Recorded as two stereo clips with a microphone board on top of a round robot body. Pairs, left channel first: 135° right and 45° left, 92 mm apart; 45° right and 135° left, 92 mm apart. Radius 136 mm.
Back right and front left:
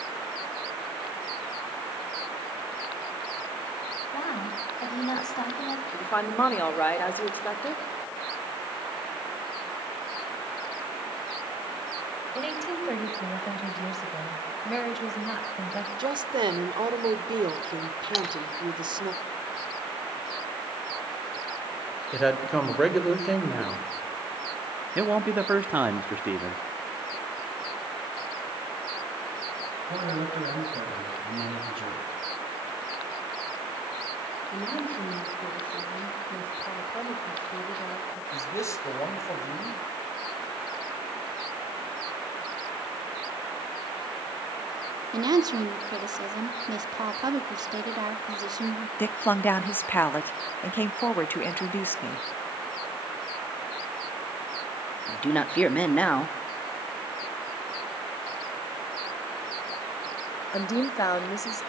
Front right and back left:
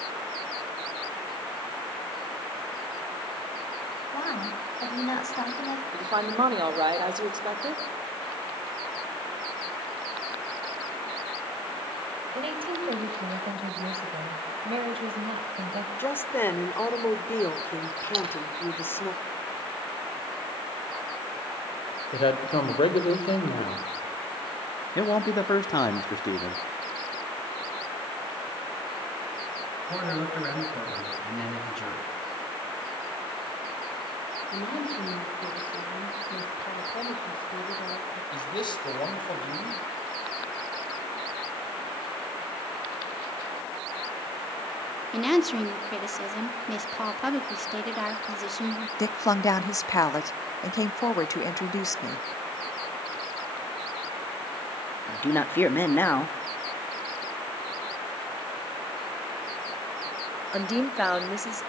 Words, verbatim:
Wow, have you not stopped enough? Did you find the money all right, as you expected? In eighteen thirty-three, a hundred years ago, marriage was not conducted. Just then, an automobile came panting through the snow. It had become a regular thing now. It won't be the first time, Mister Stevens. Porter looked around quickly and then at the jury. Come on, please, Dixon. Miss Pennington figured out. Is this the wonderful Jean? In answering your criticism, Miss Paul publicly stated our position. Dick flung down his palette and came forward to introduce me. I do not fear men now. Undine found Missus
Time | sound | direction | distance
4.1 | a woman speaking | 95° right | 4.5 m
5.9 | a woman speaking | 160° left | 2.5 m
12.3 | a woman speaking | 135° left | 4 m
16.0 | a woman speaking | 20° left | 1.8 m
18.1 | a splash | 135° left | 3.5 m
22.1 | a woman speaking | 45° right | 3 m
24.9 | a man speaking | 20° right | 1.1 m
29.9 | a man speaking | 40° left | 6.5 m
34.5 | a woman speaking | 65° right | 2.5 m
38.3 | a man speaking | 80° right | 3 m
45.1 | a woman speaking | 45° left | 1.6 m
49.0 | a woman speaking | 75° right | 0.9 m
55.1 | a man speaking | 75° right | 1.2 m
60.5 | a woman speaking | 140° right | 1.3 m